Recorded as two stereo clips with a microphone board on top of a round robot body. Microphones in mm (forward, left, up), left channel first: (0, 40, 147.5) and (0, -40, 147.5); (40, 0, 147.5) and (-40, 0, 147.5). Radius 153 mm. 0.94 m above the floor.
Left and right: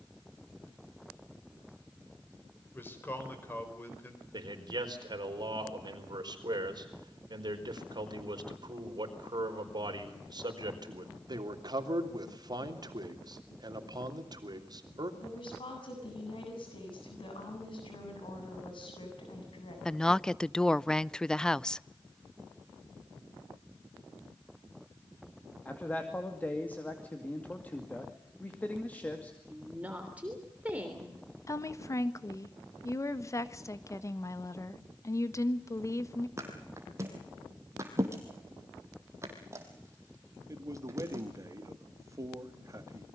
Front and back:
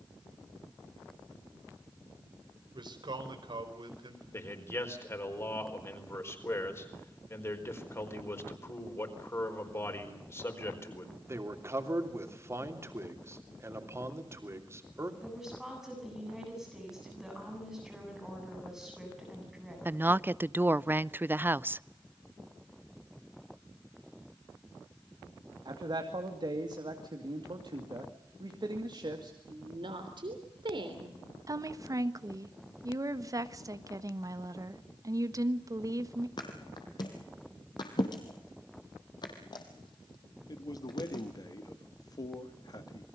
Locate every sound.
2.7 s a man speaking: 155° left, 4.5 m
4.3 s a man speaking: 55° right, 4.5 m
11.3 s a man speaking: 125° right, 3 m
15.2 s a woman speaking: 95° left, 8 m
19.9 s a woman speaking: 160° left, 0.6 m
25.6 s a man speaking: 160° left, 2.5 m
29.5 s a woman speaking: 160° right, 3.5 m
31.5 s a woman speaking: 140° left, 1.5 m
36.4 s a thud: 30° right, 2.5 m
40.5 s a man speaking: 40° right, 1.6 m